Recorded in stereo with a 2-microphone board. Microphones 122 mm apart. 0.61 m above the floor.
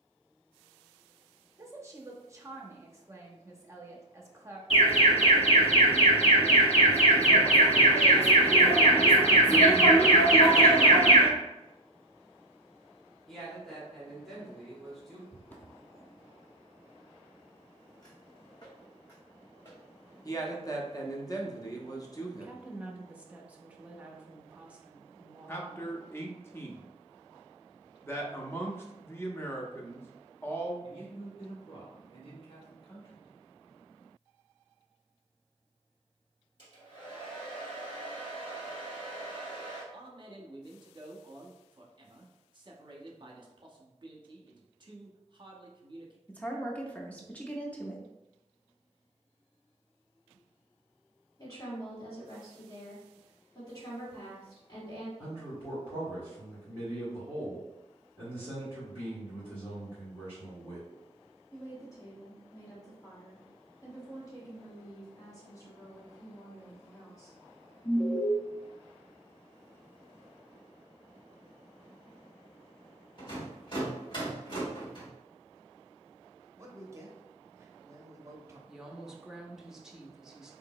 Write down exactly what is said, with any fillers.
Doesn't she look charming? Exclaimed Miss Elliot as Clara. He added that evidently was due. He added that an indemnity was due him. Captain mounted the steps which led out from the postern. Chapter eighteen. That amongst the Americans, all. And yet you have been abroad and in Catholic country. Are men and women to go on forever, separated by this possibility into two hardly communicating? It's hard work at first, but you get into it. It trembled as it rested there, but the tremor passed, and Anne... to report progress from the Committee of the Whole, and the Senator beamed with his own congressional wit. He laid the table, made up the fire, and before taking her leave, asked Mister Rowan if he wanted anything else. What we get? Well, we won't talk. He almost ground his teeth as he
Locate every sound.
1.6 s a woman speaking: 25° right (ahead or behind), 0.6 m
4.7 s an alarm: 55° left (ahead or behind), 0.9 m
13.3 s a man speaking: centre (ahead or behind), 1.0 m
15.3 s footsteps: 10° left (ahead or behind), 0.7 m; by 19.8 s 30° left (ahead or behind), 2 m
20.2 s a man speaking: 30° left (ahead or behind), 0.6 m
22.3 s a woman speaking: 10° right (ahead or behind), 0.6 m
25.5 s a man speaking: 20° left (ahead or behind), 0.6 m
30.8 s a man speaking: 50° left (ahead or behind), 1.5 m
36.6 s a hair dryer: 40° left (ahead or behind), 1.3 m
39.9 s a man speaking: 40° right (ahead or behind), 0.7 m
46.3 s a woman speaking: 10° left (ahead or behind), 0.7 m
51.4 s a woman speaking: 30° left (ahead or behind), 2.0 m
55.2 s a man speaking: 25° left (ahead or behind), 1.9 m
61.5 s a woman speaking: 30° left (ahead or behind), 1.0 m
67.8 s an alarm: 25° left (ahead or behind), 1.2 m
73.2 s a rattle: 40° left (ahead or behind), 1.5 m
76.6 s a man speaking: 25° right (ahead or behind), 0.7 m
78.7 s a woman speaking: 5° right (ahead or behind), 0.6 m